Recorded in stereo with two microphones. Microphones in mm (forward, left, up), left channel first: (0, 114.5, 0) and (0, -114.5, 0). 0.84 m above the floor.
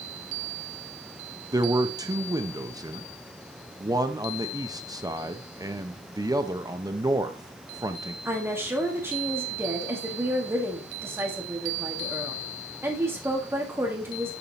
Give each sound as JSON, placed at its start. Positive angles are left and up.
{"t": 1.5, "sound": "a man speaking", "side_deg": -15, "distance_m": 0.6}
{"t": 8.2, "sound": "a woman speaking", "side_deg": -10, "distance_m": 1.7}